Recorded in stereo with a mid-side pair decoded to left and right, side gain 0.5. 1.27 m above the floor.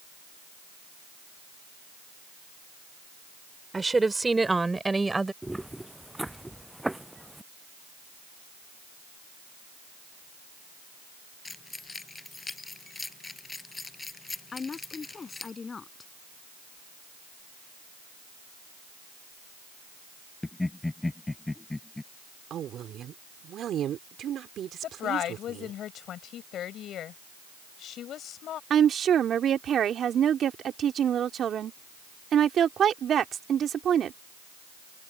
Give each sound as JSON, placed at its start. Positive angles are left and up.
{"t": 3.7, "sound": "a woman speaking", "azimuth_deg": -20}
{"t": 5.4, "sound": "footsteps", "azimuth_deg": -5}
{"t": 11.4, "sound": "keys jangling", "azimuth_deg": 20}
{"t": 14.5, "sound": "a woman speaking", "azimuth_deg": 30}
{"t": 20.4, "sound": "laughter", "azimuth_deg": 15}
{"t": 22.5, "sound": "a woman speaking", "azimuth_deg": -55}
{"t": 24.8, "sound": "a woman speaking", "azimuth_deg": 60}
{"t": 28.7, "sound": "a woman speaking", "azimuth_deg": -50}